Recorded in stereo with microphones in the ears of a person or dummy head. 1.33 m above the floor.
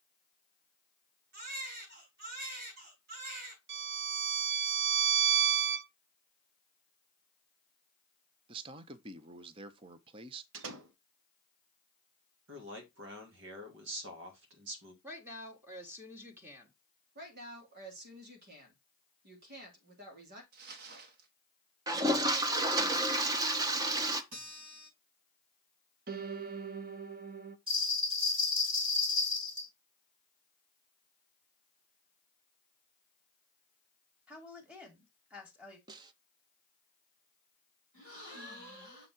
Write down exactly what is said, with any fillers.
The stock of beaver was therefore placed. Her light brown hair was soft and smooth. Right now, or as soon as you can. Right now, or as soon as you can. You can't without resign. How will it end? Asked Elliot.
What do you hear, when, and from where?
1.3 s a baby crying: 55° right (ahead or behind), 5 m
3.7 s a violin: 60° right (ahead or behind), 0.6 m
8.5 s a man speaking: 30° right (ahead or behind), 0.6 m
10.5 s a door slam: 75° right (ahead or behind), 0.9 m
12.5 s a man speaking: 65° right (ahead or behind), 2.0 m
15.0 s a woman speaking: 10° right (ahead or behind), 1.3 m
17.1 s a woman speaking: 60° right (ahead or behind), 2.5 m
20.5 s crumpling: 55° right (ahead or behind), 1.1 m
21.9 s a toilet flushing: 20° right (ahead or behind), 0.9 m
24.3 s a guitar: 85° right, 4.5 m
26.1 s a piano: 50° right (ahead or behind), 0.8 m
27.7 s a bell: 30° right (ahead or behind), 2 m
34.3 s a woman speaking: 5° right (ahead or behind), 2 m
35.9 s a snare drum: 25° right (ahead or behind), 0.6 m
37.9 s a gasp: 60° right (ahead or behind), 3.5 m